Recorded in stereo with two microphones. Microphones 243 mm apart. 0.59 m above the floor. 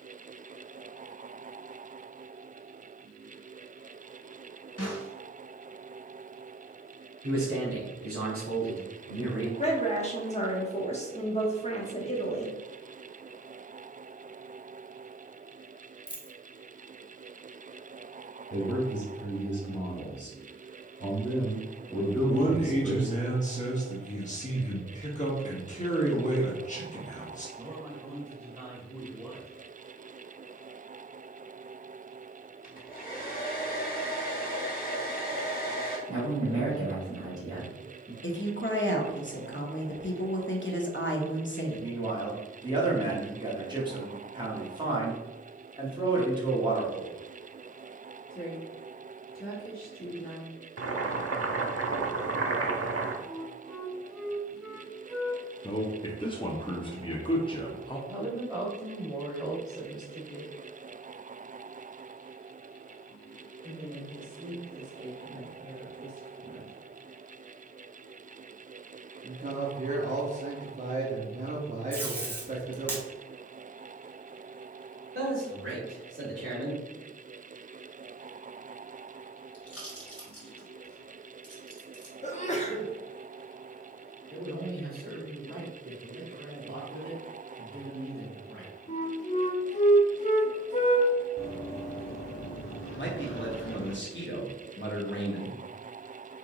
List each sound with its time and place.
4.8 s a snare drum: 85° left, 1.4 m
7.2 s a man speaking: 60° right (ahead or behind), 1.6 m
9.6 s a woman speaking: 25° left (ahead or behind), 1.0 m
16.1 s a dropped coin: 20° left (ahead or behind), 0.7 m
18.5 s a man speaking: 50° left (ahead or behind), 2 m
22.2 s a man speaking: 30° left (ahead or behind), 1.2 m
27.6 s a man speaking: 5° left (ahead or behind), 1.0 m
32.6 s a hair dryer: 35° left (ahead or behind), 1.3 m
36.1 s a man speaking: 15° right (ahead or behind), 2 m
38.2 s a woman speaking: 50° left (ahead or behind), 0.8 m
41.8 s a man speaking: 20° right (ahead or behind), 1.2 m
48.3 s a woman speaking: 35° left (ahead or behind), 1.3 m
50.8 s boiling: 75° right (ahead or behind), 0.6 m
53.2 s a flute: centre (ahead or behind), 0.8 m
55.6 s a man speaking: 20° left (ahead or behind), 0.6 m
58.1 s a woman speaking: 5° right (ahead or behind), 1.0 m
63.6 s a woman speaking: 20° right (ahead or behind), 0.8 m
69.2 s a man speaking: 30° right (ahead or behind), 0.7 m
71.9 s tape being pulled: 10° left (ahead or behind), 1.1 m
75.2 s a man speaking: 45° right (ahead or behind), 1.8 m
79.5 s a pop: 65° left (ahead or behind), 1.5 m
82.2 s a sneeze: 30° left (ahead or behind), 0.8 m
84.3 s a man speaking: 40° right (ahead or behind), 1.5 m
88.9 s a flute: 30° left (ahead or behind), 0.6 m
91.4 s running footsteps: 10° left (ahead or behind), 0.8 m; by 94.0 s 55° left (ahead or behind), 1.6 m
93.0 s a man speaking: 50° left (ahead or behind), 0.9 m